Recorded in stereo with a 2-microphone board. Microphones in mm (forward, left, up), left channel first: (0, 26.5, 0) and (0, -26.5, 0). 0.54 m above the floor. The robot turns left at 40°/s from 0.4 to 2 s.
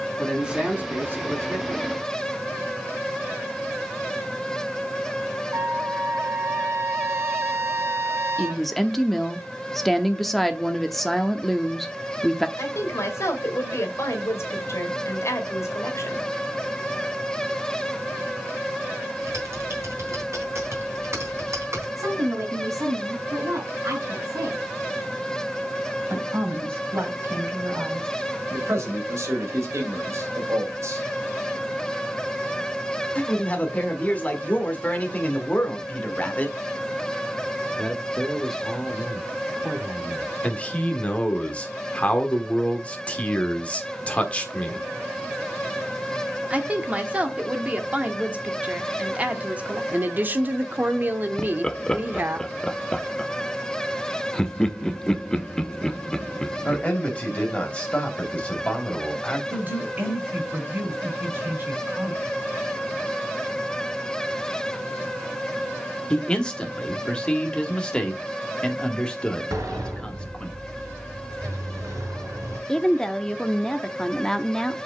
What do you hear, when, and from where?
0.2 s a man speaking: 15° right, 4 m; by 1.9 s 75° right, 4 m
5.5 s a trumpet: 60° right (ahead or behind), 1.3 m
8.4 s a woman speaking: 5° left (ahead or behind), 0.9 m
12.6 s a woman speaking: 60° left (ahead or behind), 2.5 m
19.2 s typing on a keyboard: 55° right (ahead or behind), 3.5 m
22.0 s a woman speaking: 75° right (ahead or behind), 4 m
26.1 s a woman speaking: 45° right (ahead or behind), 3.5 m
28.5 s a man speaking: 60° right (ahead or behind), 2.5 m
33.1 s a man speaking: 25° left (ahead or behind), 1.8 m
37.8 s a man speaking: 5° left (ahead or behind), 1.1 m
40.4 s a man speaking: 25° left (ahead or behind), 1.4 m
46.5 s a woman speaking: 25° right (ahead or behind), 1.4 m
49.9 s a woman speaking: 35° right (ahead or behind), 0.9 m
51.4 s laughter: 10° left (ahead or behind), 0.6 m
56.6 s a man speaking: 25° left (ahead or behind), 3 m
59.5 s a man speaking: 40° right (ahead or behind), 4.5 m
66.1 s a man speaking: 15° left (ahead or behind), 1.4 m
69.5 s a sliding door: 85° right, 3 m
72.7 s a woman speaking: 10° left (ahead or behind), 0.6 m